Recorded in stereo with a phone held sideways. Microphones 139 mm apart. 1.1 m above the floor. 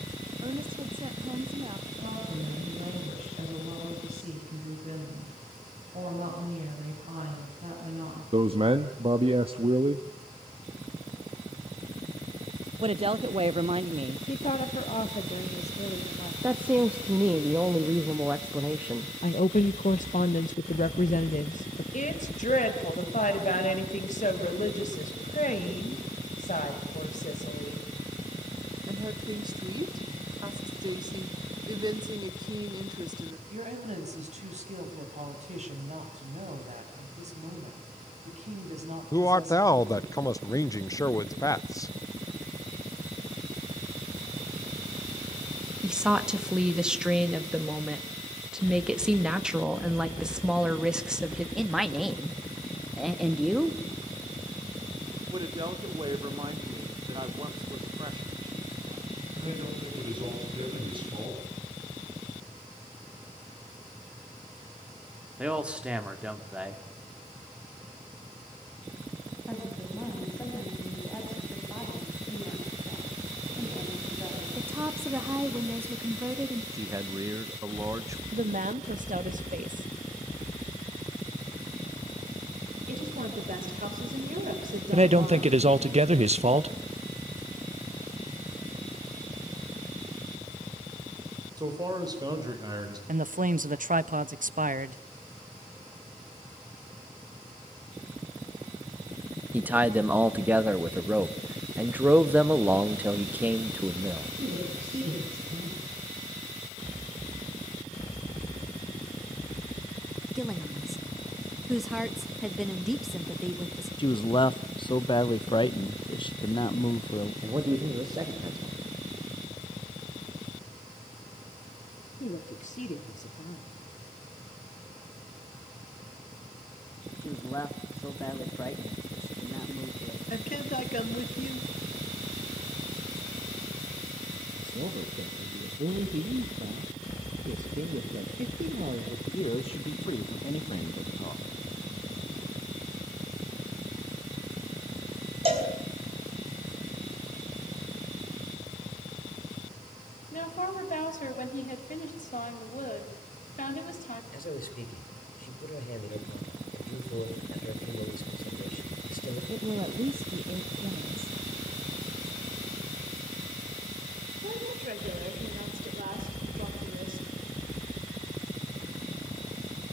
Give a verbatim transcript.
Ernest had sent Holmes an out offering of the language as a well of the sea can be been, or not near they find that way not. Those men? Bobby asked wearily. What a delicate way of reminding me. He thought of her often during his early talk. That seems to me the only reasonable explanation. I opened correspondence with the representatives. It's dreadful to fight about anything so religious as praying, sighed poor Cicely. And her priest read? Asked Stacy, evincing a keen interest in it. Your evidence is too skilled for a politician not to know that at this moment the king does not. Who art thou that comest ranging Sherwood's paths? He sought to flee the strain of the moment, to make it seem natural and like the smaller risks of his. In my name. A- and you? What a delicate way of reminding me that I once was precious. I don't think it is altogether his fault. They all stammer, don't they? The tops of the high windows were converted and she had reared a large. The man pressed out his face. It is one of the best houses in Europe. But I don't think it is altogether his fault. So far as foundry irons. And the flames of the tripods expired. He tied them all together with a rope and drove them along till he came to a mill. Gillingham's, whose hearts had been in deep sympathy with the... She was left so badly frightened that she could not move for a... And what do you think of the second pencil? He looked exceedingly surprised. She was left so badly frightened that she could not move for a... And can't I come with you? Silvertip would be a boon to you, Frank. This thing with like fifteen dollars of years should be free from any frames at the top. Now Farmer Bowser, when he had finished sawing the wood, found it was time... As I was speaking, she put her hand in her pocket and drew forth, after a few moments' consideration, still it will at least be eight pounds. Very much regular, he announced at last, dropped the wrist.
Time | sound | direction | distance
0.4 | a woman speaking | 35° right (ahead or behind) | 1.9 m
1.9 | a woman speaking | 50° right (ahead or behind) | 10 m
8.3 | a man speaking | 40° right (ahead or behind) | 1.2 m
12.8 | a woman speaking | 45° right (ahead or behind) | 0.5 m
14.3 | a woman speaking | 50° left (ahead or behind) | 1.9 m
16.4 | a woman speaking | 10° right (ahead or behind) | 1.2 m
19.2 | a woman speaking | 65° left (ahead or behind) | 0.7 m
21.9 | a woman speaking | 60° left (ahead or behind) | 4.5 m
28.9 | a woman speaking | 30° right (ahead or behind) | 2.5 m
33.5 | a woman speaking | 55° right (ahead or behind) | 6 m
39.1 | a man speaking | 25° left (ahead or behind) | 0.6 m
45.8 | a woman speaking | 5° right (ahead or behind) | 2.0 m
51.5 | a man speaking | centre (ahead or behind) | 1.7 m
55.3 | a woman speaking | 35° right (ahead or behind) | 2.5 m
59.4 | a man speaking | 35° right (ahead or behind) | 8 m
65.4 | a man speaking | 10° right (ahead or behind) | 3 m
69.5 | a woman speaking | 10° left (ahead or behind) | 6.5 m
74.5 | a woman speaking | 15° right (ahead or behind) | 2 m
76.7 | a man speaking | 20° right (ahead or behind) | 1.2 m
78.3 | a woman speaking | 70° right (ahead or behind) | 1.5 m
82.9 | a woman speaking | 80° right | 5.5 m
84.9 | a man speaking | 50° right (ahead or behind) | 1.0 m
91.6 | a man speaking | 30° right (ahead or behind) | 4 m
93.1 | a man speaking | 70° right (ahead or behind) | 1.0 m
99.5 | a man speaking | 10° right (ahead or behind) | 1.4 m
104.4 | a woman speaking | 50° right (ahead or behind) | 10 m
110.3 | a woman speaking | centre (ahead or behind) | 0.9 m
114.0 | a man speaking | 35° left (ahead or behind) | 0.8 m
117.4 | a man speaking | 30° right (ahead or behind) | 2 m
122.2 | a woman speaking | 60° left (ahead or behind) | 3 m
127.2 | a man speaking | 20° left (ahead or behind) | 1.8 m
130.3 | a man speaking | 75° left (ahead or behind) | 2.5 m
134.6 | a man speaking | 65° right (ahead or behind) | 1.9 m
139.3 | a man speaking | 45° left (ahead or behind) | 1.5 m
145.4 | a cowbell | 45° right (ahead or behind) | 5 m
150.3 | a woman speaking | 65° left (ahead or behind) | 5.5 m
154.3 | a man speaking | 85° left | 3.5 m
159.5 | a woman speaking | 40° right (ahead or behind) | 1.3 m
164.4 | a woman speaking | 85° right | 4 m